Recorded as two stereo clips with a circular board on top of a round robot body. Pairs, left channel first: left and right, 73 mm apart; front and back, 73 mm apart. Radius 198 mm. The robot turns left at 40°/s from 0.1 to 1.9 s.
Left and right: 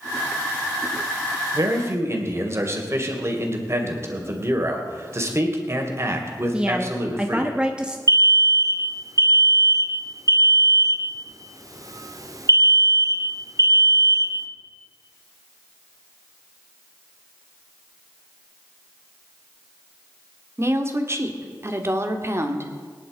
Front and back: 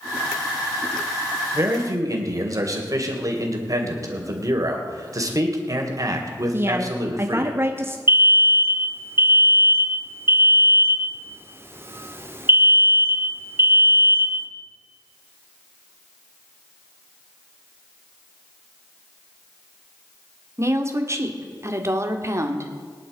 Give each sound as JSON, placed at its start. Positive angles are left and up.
{"t": 1.5, "sound": "a man speaking", "azimuth_deg": -125, "distance_m": 3.0}
{"t": 6.5, "sound": "a woman speaking", "azimuth_deg": -155, "distance_m": 1.4}
{"t": 8.1, "sound": "an alarm", "azimuth_deg": -125, "distance_m": 1.4}
{"t": 20.6, "sound": "a woman speaking", "azimuth_deg": -135, "distance_m": 2.0}